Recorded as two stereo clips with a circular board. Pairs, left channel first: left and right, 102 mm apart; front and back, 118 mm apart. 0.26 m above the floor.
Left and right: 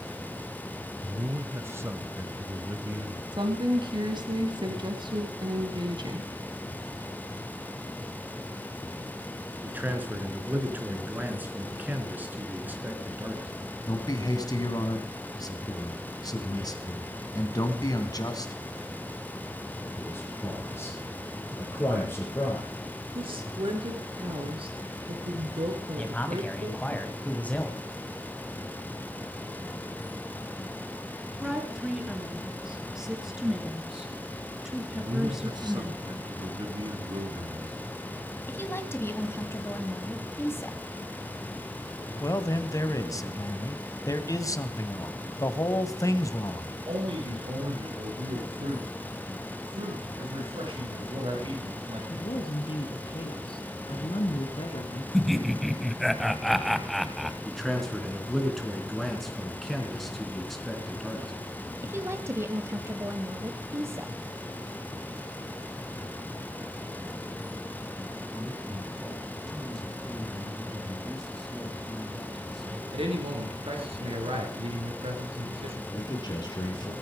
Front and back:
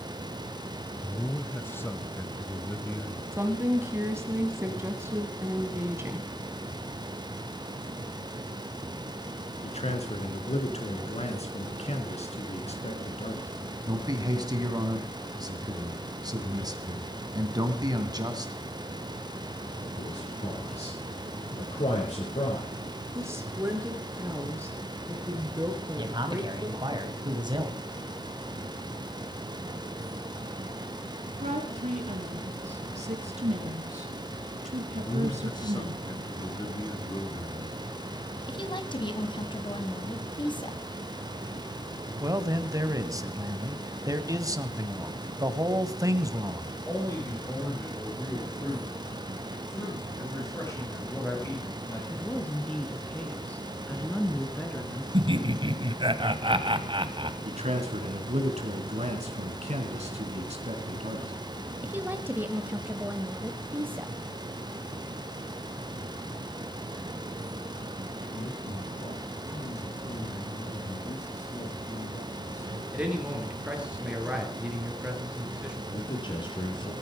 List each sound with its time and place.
1.0 s a man speaking: 50° right, 1.0 m
3.3 s a woman speaking: 115° right, 1.6 m
9.6 s a man speaking: 20° right, 3 m
13.9 s a man speaking: 130° left, 2.5 m
20.0 s a man speaking: 25° left, 8 m
23.1 s a woman speaking: 115° right, 5 m
26.0 s a man speaking: 155° left, 1.7 m
31.4 s a woman speaking: 175° right, 3.5 m
34.9 s a man speaking: 50° right, 3 m
38.5 s a woman speaking: 30° left, 2 m
42.2 s a man speaking: 130° left, 1.5 m
46.9 s a man speaking: 65° right, 6.5 m
52.1 s a woman speaking: 75° left, 3 m
55.1 s laughter: straight behind, 1.5 m
57.5 s a man speaking: straight behind, 3.5 m
61.8 s a woman speaking: 125° right, 1.1 m
68.3 s a man speaking: 5° left, 4 m
72.9 s a man speaking: 100° right, 5.5 m
75.9 s a man speaking: 45° left, 5.5 m